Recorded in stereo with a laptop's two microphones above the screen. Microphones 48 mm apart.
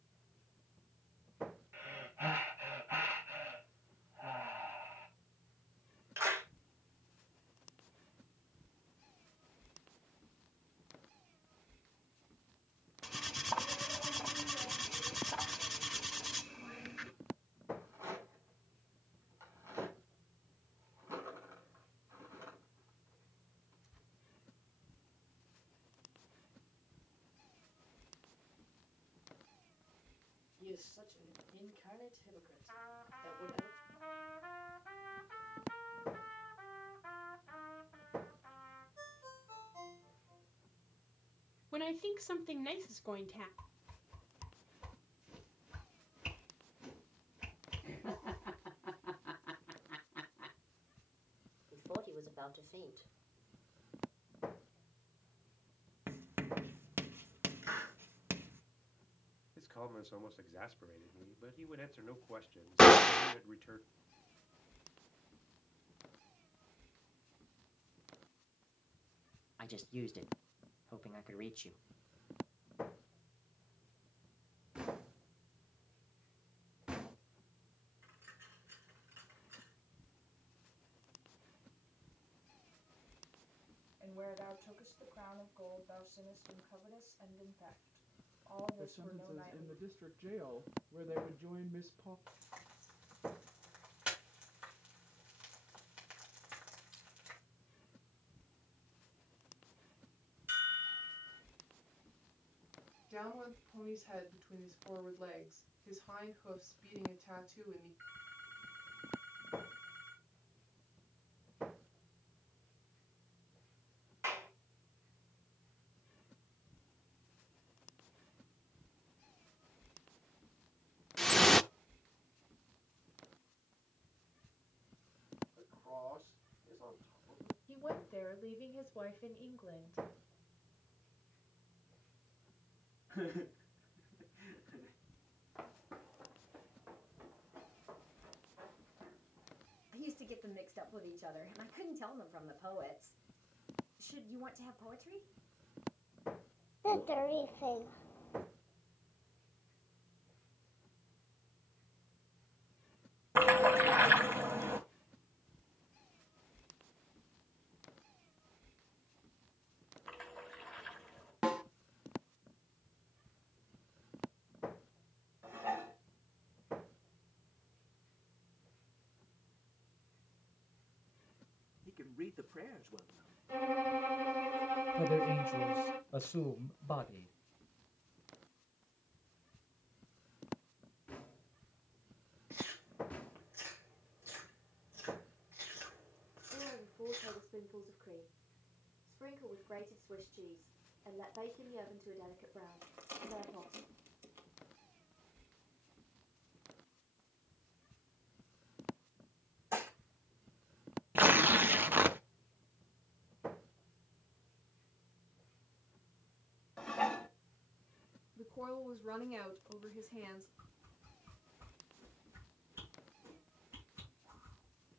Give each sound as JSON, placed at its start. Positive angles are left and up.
{"t": 1.7, "sound": "breathing", "side_deg": -60, "distance_m": 1.8}
{"t": 6.2, "sound": "a clap", "side_deg": -75, "distance_m": 1.9}
{"t": 13.0, "sound": "cutlery clinking", "side_deg": 0, "distance_m": 0.9}
{"t": 17.7, "sound": "a rattle", "side_deg": -80, "distance_m": 7.0}
{"t": 23.8, "sound": "tearing paper", "side_deg": -10, "distance_m": 4.0}
{"t": 30.6, "sound": "a man speaking", "side_deg": -25, "distance_m": 4.5}
{"t": 32.7, "sound": "a trumpet", "side_deg": -5, "distance_m": 4.0}
{"t": 39.0, "sound": "a ringtone", "side_deg": -80, "distance_m": 4.0}
{"t": 41.7, "sound": "a woman speaking", "side_deg": 10, "distance_m": 1.3}
{"t": 43.6, "sound": "a whoosh", "side_deg": -20, "distance_m": 2.0}
{"t": 47.8, "sound": "laughter", "side_deg": 30, "distance_m": 2.5}
{"t": 51.7, "sound": "a woman speaking", "side_deg": -80, "distance_m": 3.5}
{"t": 56.1, "sound": "writing", "side_deg": -55, "distance_m": 0.6}
{"t": 57.6, "sound": "a hiss", "side_deg": -85, "distance_m": 3.0}
{"t": 59.6, "sound": "a man speaking", "side_deg": 0, "distance_m": 1.3}
{"t": 62.8, "sound": "a gunshot", "side_deg": 15, "distance_m": 0.6}
{"t": 69.6, "sound": "a man speaking", "side_deg": 20, "distance_m": 1.0}
{"t": 74.8, "sound": "knocking", "side_deg": -20, "distance_m": 0.6}
{"t": 78.0, "sound": "a dropped coin", "side_deg": -60, "distance_m": 5.5}
{"t": 84.0, "sound": "a woman speaking", "side_deg": -75, "distance_m": 8.5}
{"t": 88.8, "sound": "a woman speaking", "side_deg": -65, "distance_m": 1.0}
{"t": 92.3, "sound": "frying", "side_deg": -25, "distance_m": 3.5}
{"t": 96.9, "sound": "crushing", "side_deg": -10, "distance_m": 4.5}
{"t": 100.5, "sound": "a chime", "side_deg": -50, "distance_m": 7.0}
{"t": 103.1, "sound": "a woman speaking", "side_deg": -20, "distance_m": 5.0}
{"t": 108.0, "sound": "a phone ringing", "side_deg": -40, "distance_m": 5.5}
{"t": 114.2, "sound": "a clap", "side_deg": -75, "distance_m": 4.0}
{"t": 121.2, "sound": "dripping", "side_deg": 5, "distance_m": 0.6}
{"t": 125.6, "sound": "a man speaking", "side_deg": -45, "distance_m": 7.5}
{"t": 127.7, "sound": "a woman speaking", "side_deg": 30, "distance_m": 1.7}
{"t": 133.1, "sound": "laughter", "side_deg": -55, "distance_m": 8.0}
{"t": 135.6, "sound": "footsteps", "side_deg": 0, "distance_m": 2.5}
{"t": 139.9, "sound": "a woman speaking", "side_deg": -80, "distance_m": 3.5}
{"t": 146.8, "sound": "a child speaking", "side_deg": 50, "distance_m": 0.7}
{"t": 153.3, "sound": "a splash", "side_deg": -60, "distance_m": 1.6}
{"t": 160.1, "sound": "a splash", "side_deg": 5, "distance_m": 1.7}
{"t": 161.4, "sound": "a snare drum", "side_deg": -20, "distance_m": 1.2}
{"t": 165.4, "sound": "dishes clattering", "side_deg": -55, "distance_m": 2.0}
{"t": 171.8, "sound": "a man speaking", "side_deg": -70, "distance_m": 2.0}
{"t": 173.5, "sound": "a violin", "side_deg": -65, "distance_m": 6.0}
{"t": 175.0, "sound": "a man speaking", "side_deg": 45, "distance_m": 1.0}
{"t": 181.1, "sound": "knocking", "side_deg": 30, "distance_m": 0.7}
{"t": 182.5, "sound": "chewing", "side_deg": -60, "distance_m": 3.5}
{"t": 186.5, "sound": "a woman speaking", "side_deg": -85, "distance_m": 3.0}
{"t": 192.8, "sound": "a rattle", "side_deg": -65, "distance_m": 2.0}
{"t": 199.7, "sound": "dishes clattering", "side_deg": -65, "distance_m": 2.0}
{"t": 201.2, "sound": "tearing paper", "side_deg": -45, "distance_m": 0.6}
{"t": 206.8, "sound": "dishes clattering", "side_deg": 15, "distance_m": 0.7}
{"t": 208.4, "sound": "a woman speaking", "side_deg": -25, "distance_m": 2.0}
{"t": 210.6, "sound": "a whoosh", "side_deg": -65, "distance_m": 7.0}